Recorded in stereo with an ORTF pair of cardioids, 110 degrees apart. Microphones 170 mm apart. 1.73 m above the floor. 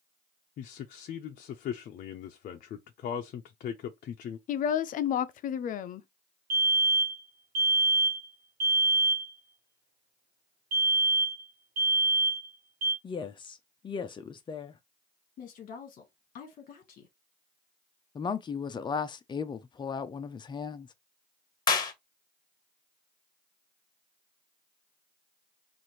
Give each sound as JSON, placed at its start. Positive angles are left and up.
{"t": 0.6, "sound": "a man speaking", "azimuth_deg": 55, "distance_m": 0.6}
{"t": 4.5, "sound": "a woman speaking", "azimuth_deg": 55, "distance_m": 0.6}
{"t": 6.5, "sound": "a fire alarm", "azimuth_deg": -65, "distance_m": 1.3}
{"t": 13.0, "sound": "a woman speaking", "azimuth_deg": 30, "distance_m": 0.6}
{"t": 15.4, "sound": "a woman speaking", "azimuth_deg": 55, "distance_m": 1.1}
{"t": 18.1, "sound": "a woman speaking", "azimuth_deg": 25, "distance_m": 0.6}
{"t": 21.7, "sound": "a clap", "azimuth_deg": 25, "distance_m": 1.5}